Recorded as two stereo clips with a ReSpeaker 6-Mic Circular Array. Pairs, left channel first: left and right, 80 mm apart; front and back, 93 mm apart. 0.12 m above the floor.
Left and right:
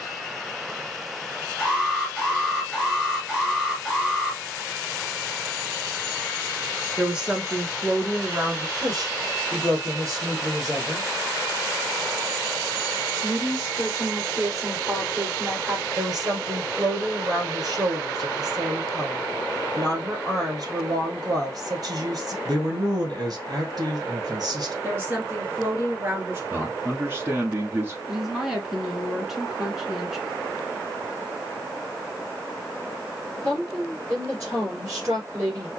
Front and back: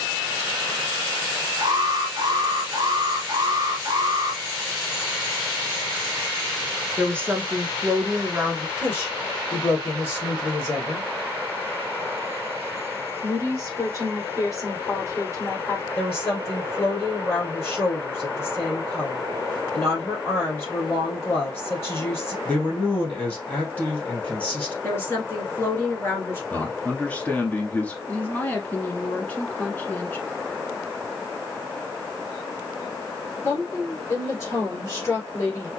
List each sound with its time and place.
1.6 s an alarm: straight behind, 1.6 m
7.0 s a woman speaking: 155° right, 1.2 m
8.8 s a man speaking: 60° right, 3 m
13.2 s a woman speaking: 55° right, 3 m
16.0 s a woman speaking: 60° right, 2.5 m
22.4 s a man speaking: 70° right, 2.5 m
24.8 s a woman speaking: 45° right, 1.9 m
26.5 s a man speaking: 55° right, 1.6 m
28.1 s a woman speaking: 20° right, 1.1 m
33.4 s a woman speaking: 55° right, 3 m